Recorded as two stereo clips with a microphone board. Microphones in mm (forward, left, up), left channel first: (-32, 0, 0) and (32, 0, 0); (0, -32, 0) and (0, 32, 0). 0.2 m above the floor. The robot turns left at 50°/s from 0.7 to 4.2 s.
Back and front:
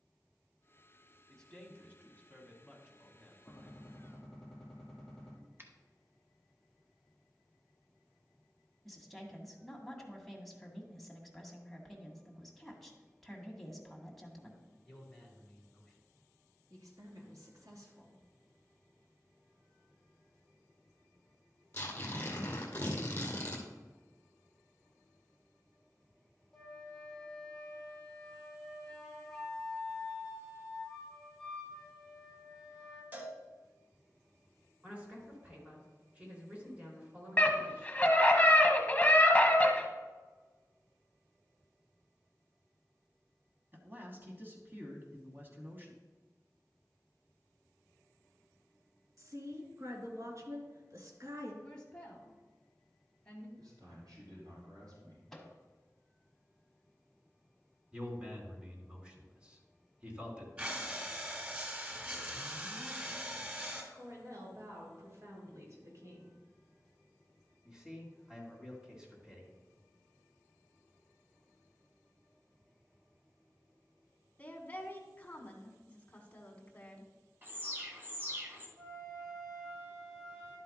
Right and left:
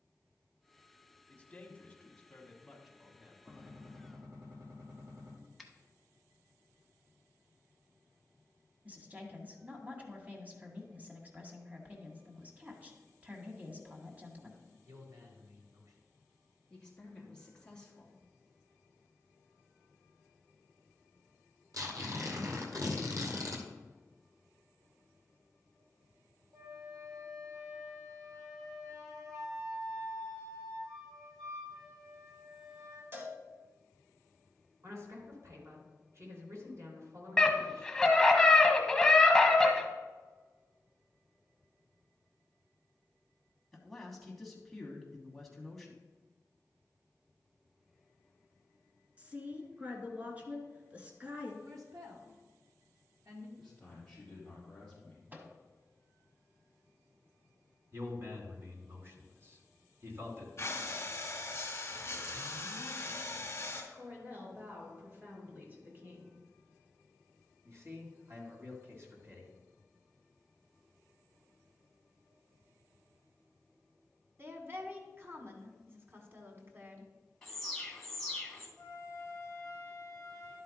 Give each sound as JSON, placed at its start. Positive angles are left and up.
{"t": 1.3, "sound": "a man speaking", "azimuth_deg": -110, "distance_m": 1.2}
{"t": 3.5, "sound": "a gunshot", "azimuth_deg": 130, "distance_m": 3.0}
{"t": 5.6, "sound": "a finger snap", "azimuth_deg": 0, "distance_m": 1.1}
{"t": 8.8, "sound": "a woman speaking", "azimuth_deg": 95, "distance_m": 1.4}
{"t": 14.8, "sound": "a man speaking", "azimuth_deg": 95, "distance_m": 4.0}
{"t": 16.7, "sound": "a woman speaking", "azimuth_deg": -15, "distance_m": 3.0}
{"t": 21.7, "sound": "tearing paper", "azimuth_deg": 125, "distance_m": 1.8}
{"t": 26.5, "sound": "a flute", "azimuth_deg": 90, "distance_m": 3.0}
{"t": 33.1, "sound": "a cowbell", "azimuth_deg": 50, "distance_m": 1.5}
{"t": 34.8, "sound": "a woman speaking", "azimuth_deg": 65, "distance_m": 3.0}
{"t": 37.4, "sound": "a scream", "azimuth_deg": -155, "distance_m": 1.2}
{"t": 43.7, "sound": "a man speaking", "azimuth_deg": -5, "distance_m": 1.2}
{"t": 49.2, "sound": "a woman speaking", "azimuth_deg": 25, "distance_m": 2.0}
{"t": 51.6, "sound": "a woman speaking", "azimuth_deg": 105, "distance_m": 3.0}
{"t": 53.6, "sound": "a man speaking", "azimuth_deg": -5, "distance_m": 4.0}
{"t": 55.3, "sound": "a microwave", "azimuth_deg": 105, "distance_m": 1.2}
{"t": 57.9, "sound": "a man speaking", "azimuth_deg": 65, "distance_m": 2.5}
{"t": 60.6, "sound": "breathing", "azimuth_deg": -55, "distance_m": 2.5}
{"t": 63.9, "sound": "a woman speaking", "azimuth_deg": 35, "distance_m": 4.0}
{"t": 67.7, "sound": "a man speaking", "azimuth_deg": 75, "distance_m": 2.0}
{"t": 74.4, "sound": "a woman speaking", "azimuth_deg": 125, "distance_m": 1.4}
{"t": 77.4, "sound": "an alarm", "azimuth_deg": -15, "distance_m": 2.5}
{"t": 78.8, "sound": "a flute", "azimuth_deg": -5, "distance_m": 4.0}